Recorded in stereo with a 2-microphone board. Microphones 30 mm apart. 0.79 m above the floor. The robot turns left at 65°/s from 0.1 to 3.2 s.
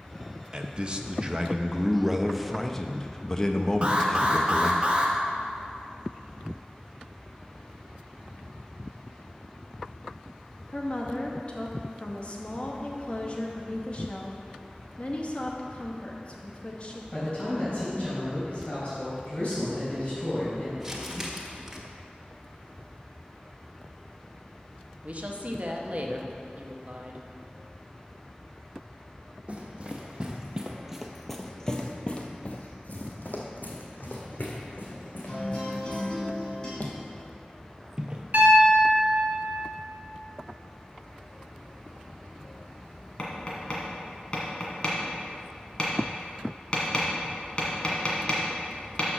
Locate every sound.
0.5 s a man speaking: 20° right (ahead or behind), 0.5 m; by 4.8 s 20° left (ahead or behind), 0.5 m
3.8 s an alarm: 35° right (ahead or behind), 0.9 m
10.7 s a woman speaking: 40° left (ahead or behind), 1.1 m
17.1 s a man speaking: 35° left (ahead or behind), 3.5 m
20.8 s crumpling: 10° right (ahead or behind), 1.2 m
25.0 s a woman speaking: 40° right (ahead or behind), 0.8 m
29.5 s running footsteps: 40° right (ahead or behind), 1.5 m; by 36.1 s 75° left (ahead or behind), 3 m
35.3 s a guitar: 20° left (ahead or behind), 2 m
36.8 s footsteps: 50° left (ahead or behind), 1.2 m; by 38.2 s 35° right (ahead or behind), 1.0 m
38.3 s a piano: 55° right (ahead or behind), 2 m
43.2 s tapping: 25° left (ahead or behind), 1.9 m